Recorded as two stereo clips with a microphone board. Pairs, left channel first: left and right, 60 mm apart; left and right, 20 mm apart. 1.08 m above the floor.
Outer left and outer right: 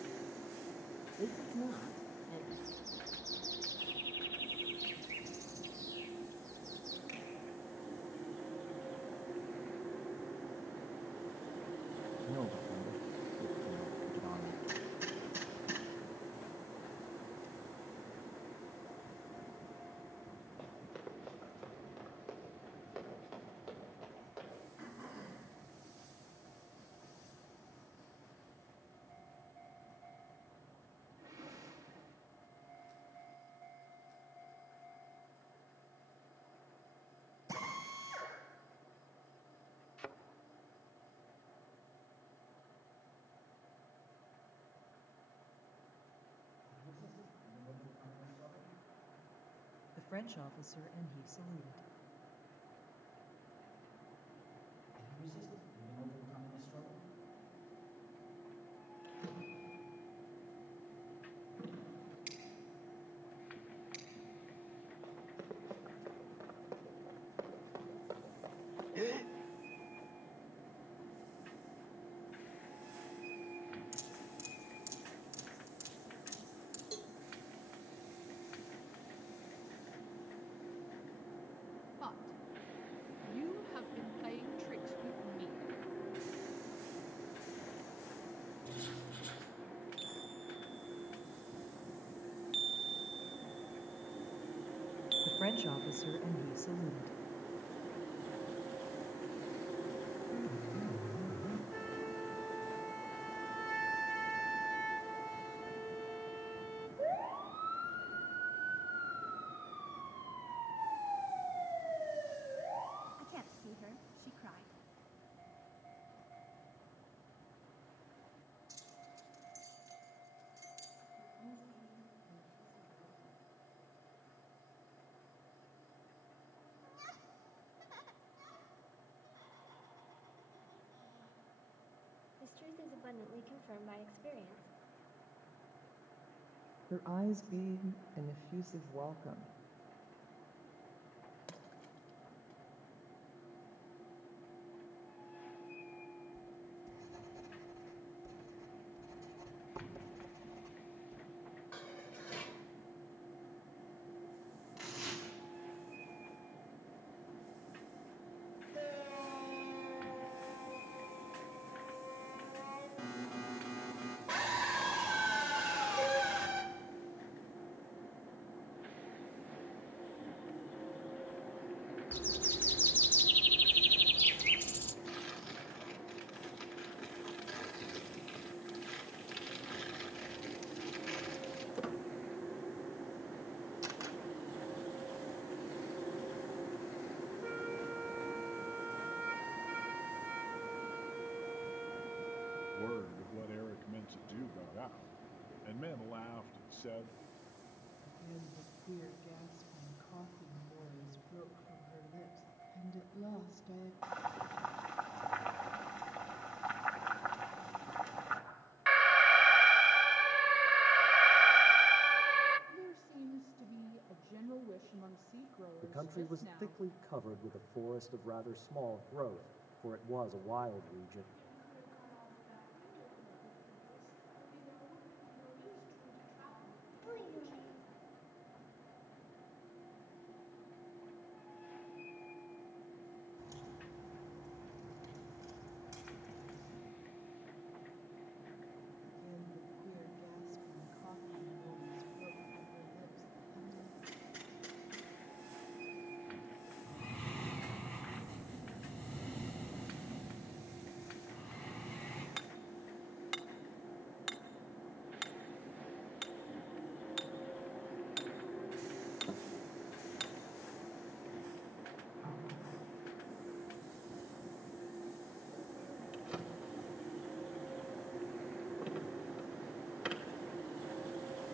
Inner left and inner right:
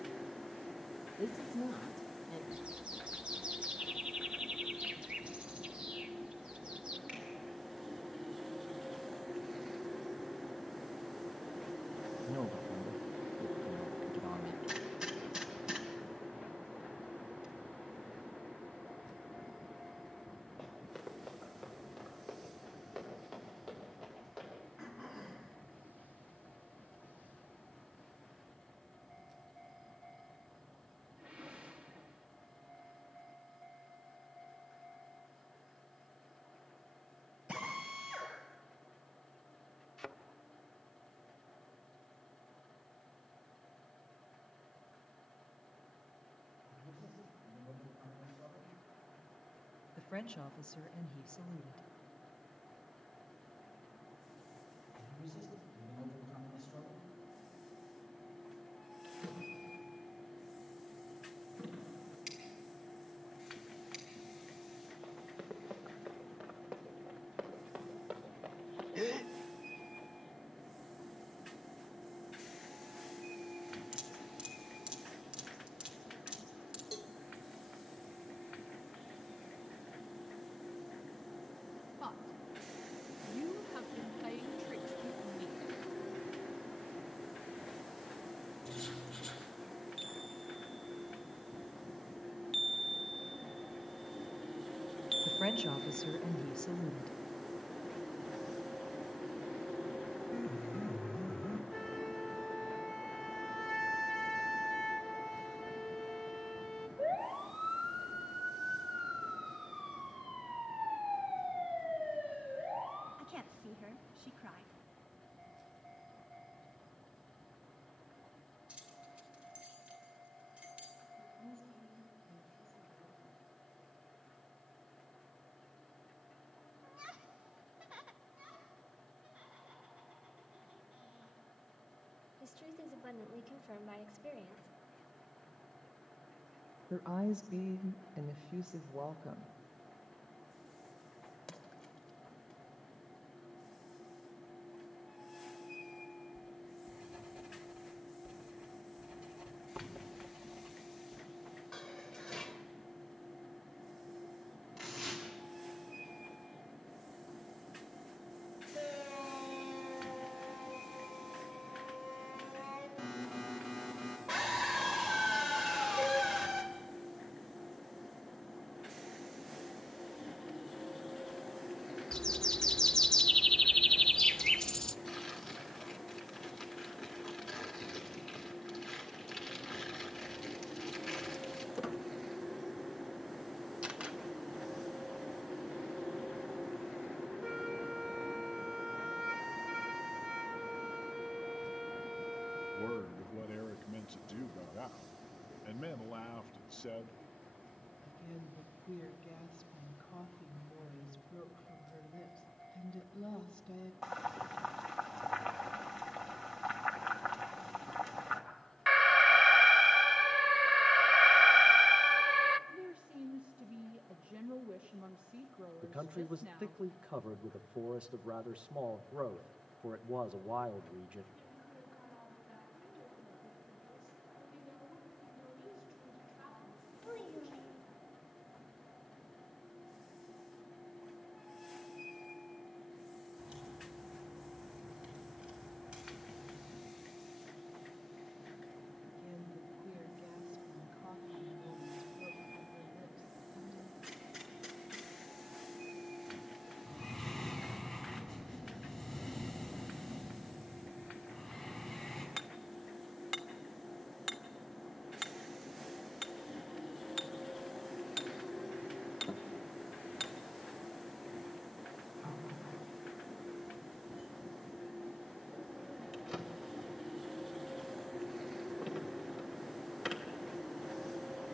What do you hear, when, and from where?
1.2 s a woman speaking: 30° right (ahead or behind), 1.1 m; by 2.4 s 35° left (ahead or behind), 1.2 m
2.5 s a bird: 65° right (ahead or behind), 1.6 m
7.1 s a finger snap: 55° right (ahead or behind), 9 m
12.3 s a man speaking: 40° right (ahead or behind), 0.6 m
14.6 s a gunshot: 35° right (ahead or behind), 3 m
20.6 s running footsteps: 10° left (ahead or behind), 6 m; by 24.5 s 10° right (ahead or behind), 11 m
24.8 s throat clearing: 20° right (ahead or behind), 7 m
31.2 s a whoosh: 85° right, 1.6 m
37.5 s a drill: 70° right (ahead or behind), 9 m
40.0 s a thud: 15° left (ahead or behind), 0.8 m
46.6 s a man speaking: 60° right (ahead or behind), 5 m
50.0 s a woman speaking: 45° left (ahead or behind), 0.9 m
55.0 s a man speaking: 10° left (ahead or behind), 7 m
59.0 s a drawer: 45° right (ahead or behind), 7.5 m
62.3 s scissors: 20° right (ahead or behind), 5 m
65.0 s running footsteps: 35° right (ahead or behind), 4.5 m; by 68.8 s 75° right (ahead or behind), 3.5 m
69.0 s a gasp: 35° right (ahead or behind), 0.8 m
73.9 s dripping: 50° right (ahead or behind), 2.5 m
76.9 s a cowbell: 15° right (ahead or behind), 1.3 m
82.0 s a woman speaking: 10° right (ahead or behind), 0.7 m
88.7 s writing: 25° left (ahead or behind), 5 m
90.0 s a chime: centre (ahead or behind), 0.6 m
95.2 s a woman speaking: 40° left (ahead or behind), 0.8 m
100.3 s a piano: 40° left (ahead or behind), 1.2 m
101.7 s a flute: centre (ahead or behind), 2 m
107.0 s a siren: 60° right (ahead or behind), 4 m; by 113.1 s 55° right (ahead or behind), 10 m
113.2 s a woman speaking: 50° right (ahead or behind), 1.5 m
118.7 s keys jangling: 75° right (ahead or behind), 3 m
121.2 s a woman speaking: 20° left (ahead or behind), 9.5 m
126.8 s laughter: 75° right (ahead or behind), 1.7 m
128.2 s laughter: 75° right (ahead or behind), 9 m
132.4 s a woman speaking: 25° right (ahead or behind), 1.2 m
136.9 s a woman speaking: 50° right (ahead or behind), 0.7 m
141.5 s a splash: 20° left (ahead or behind), 1.9 m
146.3 s writing: 65° right (ahead or behind), 3 m
151.7 s dishes clattering: 25° left (ahead or behind), 2 m
154.8 s tearing paper: 5° right (ahead or behind), 8.5 m
158.7 s a shout: 35° right (ahead or behind), 2.5 m
163.0 s an alarm: 10° right (ahead or behind), 5 m
164.3 s a scream: 15° right (ahead or behind), 5.5 m
166.0 s a cowbell: 80° right, 6 m
172.1 s a bird: 35° left (ahead or behind), 0.6 m
175.1 s tearing paper: 10° left (ahead or behind), 2.5 m
181.8 s a squeak: 10° right (ahead or behind), 0.7 m
183.8 s a camera shutter: 70° right (ahead or behind), 1.1 m
187.4 s a flute: 25° right (ahead or behind), 0.6 m
192.7 s a man speaking: 30° left (ahead or behind), 0.6 m
198.0 s a woman speaking: 40° left (ahead or behind), 1.3 m
204.0 s boiling: 15° right (ahead or behind), 2.5 m
208.9 s an alarm: 10° right (ahead or behind), 0.7 m
212.7 s a woman speaking: 80° right, 0.9 m
215.8 s a man speaking: 65° right (ahead or behind), 0.8 m
221.3 s a woman speaking: 30° right (ahead or behind), 9 m
227.0 s a child speaking: 45° left (ahead or behind), 1.3 m
233.4 s a crack: 65° right (ahead or behind), 6.5 m
239.0 s a woman speaking: 70° right (ahead or behind), 1.9 m
244.1 s a gunshot: 25° right (ahead or behind), 4.5 m
246.8 s breathing: 20° left (ahead or behind), 5.5 m
252.4 s hammering: centre (ahead or behind), 1.2 m
259.3 s a guitar: 10° left (ahead or behind), 0.8 m
262.2 s a running tap: 50° right (ahead or behind), 2.5 m
266.1 s a drawer: 20° right (ahead or behind), 2 m